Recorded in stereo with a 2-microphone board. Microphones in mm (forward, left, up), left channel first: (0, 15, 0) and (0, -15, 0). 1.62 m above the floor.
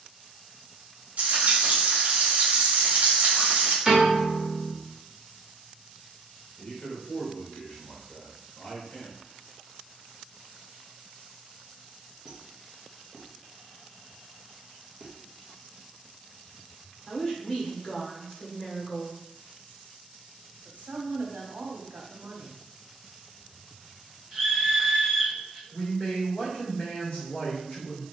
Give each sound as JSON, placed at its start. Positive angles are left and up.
{"t": 1.2, "sound": "frying", "side_deg": -60, "distance_m": 1.2}
{"t": 3.9, "sound": "a piano", "side_deg": -15, "distance_m": 1.7}
{"t": 6.6, "sound": "a man speaking", "side_deg": 45, "distance_m": 1.6}
{"t": 12.2, "sound": "a squeak", "side_deg": -5, "distance_m": 0.9}
{"t": 17.1, "sound": "a woman speaking", "side_deg": 20, "distance_m": 1.5}
{"t": 20.6, "sound": "a woman speaking", "side_deg": -80, "distance_m": 1.2}
{"t": 24.3, "sound": "a scream", "side_deg": -10, "distance_m": 2.0}
{"t": 25.7, "sound": "a man speaking", "side_deg": 50, "distance_m": 2.0}